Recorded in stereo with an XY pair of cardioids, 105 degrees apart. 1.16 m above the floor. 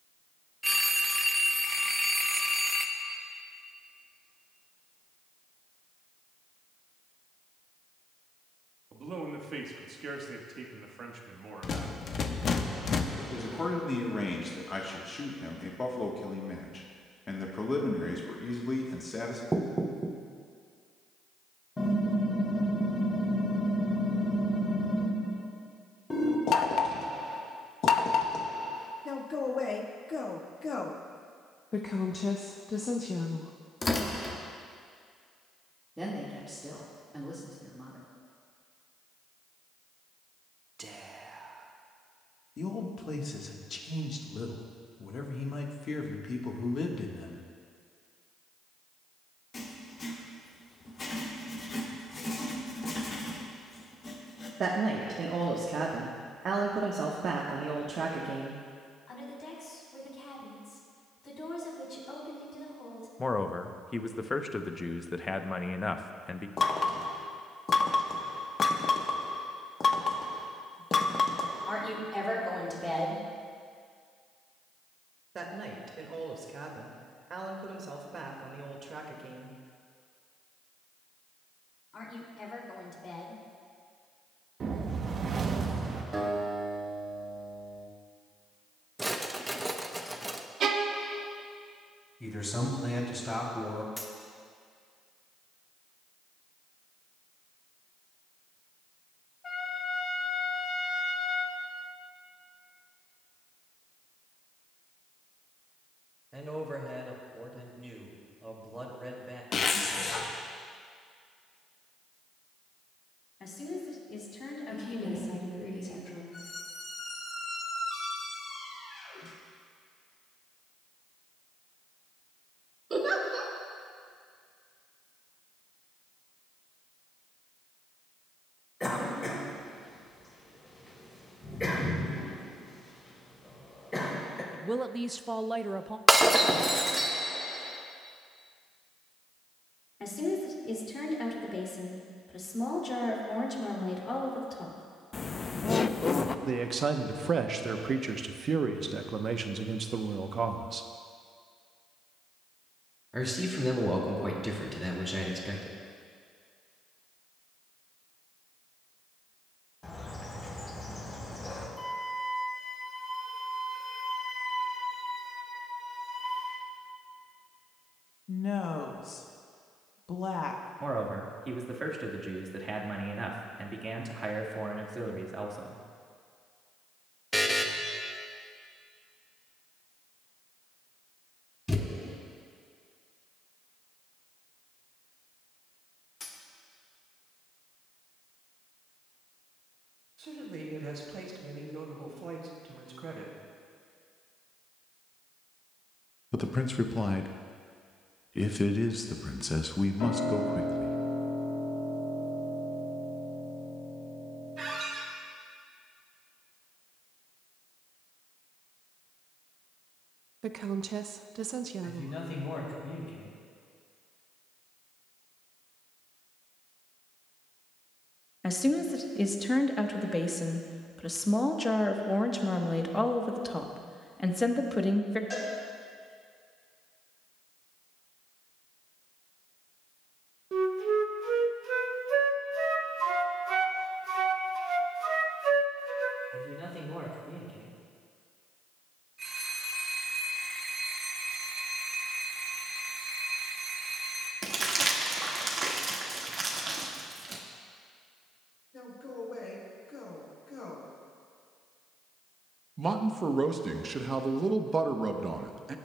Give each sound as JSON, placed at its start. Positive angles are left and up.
{"t": 0.6, "sound": "a phone ringing", "azimuth_deg": -5, "distance_m": 0.7}
{"t": 8.9, "sound": "a man speaking", "azimuth_deg": -55, "distance_m": 1.4}
{"t": 11.6, "sound": "a rattle", "azimuth_deg": 55, "distance_m": 1.0}
{"t": 13.2, "sound": "a man speaking", "azimuth_deg": 30, "distance_m": 1.2}
{"t": 19.5, "sound": "knocking", "azimuth_deg": -20, "distance_m": 0.8}
{"t": 21.8, "sound": "typing on a keyboard", "azimuth_deg": 25, "distance_m": 3.5}
{"t": 26.5, "sound": "knocking", "azimuth_deg": 65, "distance_m": 1.0}
{"t": 29.1, "sound": "a man speaking", "azimuth_deg": 50, "distance_m": 1.5}
{"t": 31.7, "sound": "a woman speaking", "azimuth_deg": 35, "distance_m": 0.8}
{"t": 33.8, "sound": "tearing paper", "azimuth_deg": 25, "distance_m": 1.7}
{"t": 36.0, "sound": "a woman speaking", "azimuth_deg": -10, "distance_m": 1.8}
{"t": 40.8, "sound": "whispering", "azimuth_deg": -35, "distance_m": 1.4}
{"t": 42.6, "sound": "a man speaking", "azimuth_deg": 50, "distance_m": 1.3}
{"t": 49.5, "sound": "writing", "azimuth_deg": 40, "distance_m": 2.5}
{"t": 54.6, "sound": "a woman speaking", "azimuth_deg": -55, "distance_m": 1.1}
{"t": 59.1, "sound": "a woman speaking", "azimuth_deg": 60, "distance_m": 4.5}
{"t": 63.2, "sound": "a man speaking", "azimuth_deg": 25, "distance_m": 0.7}
{"t": 66.6, "sound": "knocking", "azimuth_deg": 40, "distance_m": 1.1}
{"t": 71.7, "sound": "a woman speaking", "azimuth_deg": 5, "distance_m": 3.5}
{"t": 75.3, "sound": "a woman speaking", "azimuth_deg": -45, "distance_m": 1.8}
{"t": 81.9, "sound": "a woman speaking", "azimuth_deg": 50, "distance_m": 2.5}
{"t": 84.6, "sound": "a whoosh", "azimuth_deg": -50, "distance_m": 0.9}
{"t": 86.1, "sound": "a guitar", "azimuth_deg": -25, "distance_m": 2.5}
{"t": 89.0, "sound": "a drawer", "azimuth_deg": -10, "distance_m": 0.8}
{"t": 90.6, "sound": "a violin", "azimuth_deg": -60, "distance_m": 1.0}
{"t": 92.2, "sound": "a man speaking", "azimuth_deg": 15, "distance_m": 3.0}
{"t": 94.0, "sound": "a dropped coin", "azimuth_deg": 5, "distance_m": 1.4}
{"t": 99.4, "sound": "a trumpet", "azimuth_deg": 40, "distance_m": 2.0}
{"t": 106.3, "sound": "a man speaking", "azimuth_deg": -15, "distance_m": 2.5}
{"t": 109.5, "sound": "a zipper", "azimuth_deg": 50, "distance_m": 1.0}
{"t": 113.4, "sound": "a woman speaking", "azimuth_deg": 50, "distance_m": 3.5}
{"t": 114.7, "sound": "a woman speaking", "azimuth_deg": 60, "distance_m": 4.5}
{"t": 116.3, "sound": "a squeak", "azimuth_deg": 60, "distance_m": 2.5}
{"t": 122.9, "sound": "a giggle", "azimuth_deg": -40, "distance_m": 1.5}
{"t": 128.8, "sound": "a cough", "azimuth_deg": 15, "distance_m": 4.0}
{"t": 134.5, "sound": "a woman speaking", "azimuth_deg": -15, "distance_m": 0.5}
{"t": 136.1, "sound": "breaking glass", "azimuth_deg": -10, "distance_m": 1.3}
{"t": 140.0, "sound": "a woman speaking", "azimuth_deg": 35, "distance_m": 2.5}
{"t": 145.1, "sound": "laughter", "azimuth_deg": 30, "distance_m": 0.6}
{"t": 146.4, "sound": "a man speaking", "azimuth_deg": -45, "distance_m": 0.8}
{"t": 153.1, "sound": "a man speaking", "azimuth_deg": 0, "distance_m": 2.0}
{"t": 159.8, "sound": "a bird", "azimuth_deg": 30, "distance_m": 2.5}
{"t": 161.8, "sound": "a flute", "azimuth_deg": 20, "distance_m": 1.9}
{"t": 168.3, "sound": "a woman speaking", "azimuth_deg": 55, "distance_m": 0.9}
{"t": 170.8, "sound": "a man speaking", "azimuth_deg": -30, "distance_m": 1.7}
{"t": 177.3, "sound": "a buzzer", "azimuth_deg": 0, "distance_m": 1.1}
{"t": 181.7, "sound": "a thud", "azimuth_deg": 5, "distance_m": 4.5}
{"t": 186.2, "sound": "a dropped coin", "azimuth_deg": 35, "distance_m": 1.6}
{"t": 190.2, "sound": "a man speaking", "azimuth_deg": -60, "distance_m": 2.5}
{"t": 196.3, "sound": "a man speaking", "azimuth_deg": 20, "distance_m": 0.6}
{"t": 200.0, "sound": "a piano", "azimuth_deg": 70, "distance_m": 1.5}
{"t": 204.6, "sound": "a squeak", "azimuth_deg": -50, "distance_m": 2.0}
{"t": 210.4, "sound": "a woman speaking", "azimuth_deg": -60, "distance_m": 0.6}
{"t": 211.8, "sound": "a man speaking", "azimuth_deg": 65, "distance_m": 3.0}
{"t": 218.4, "sound": "a woman speaking", "azimuth_deg": 15, "distance_m": 1.1}
{"t": 225.3, "sound": "a cowbell", "azimuth_deg": 15, "distance_m": 4.0}
{"t": 230.5, "sound": "a flute", "azimuth_deg": -55, "distance_m": 0.8}
{"t": 236.3, "sound": "a man speaking", "azimuth_deg": -15, "distance_m": 1.7}
{"t": 239.2, "sound": "a phone ringing", "azimuth_deg": -40, "distance_m": 2.0}
{"t": 244.4, "sound": "crumpling", "azimuth_deg": -35, "distance_m": 1.7}
{"t": 248.7, "sound": "a man speaking", "azimuth_deg": 60, "distance_m": 4.0}
{"t": 252.8, "sound": "a man speaking", "azimuth_deg": -35, "distance_m": 0.9}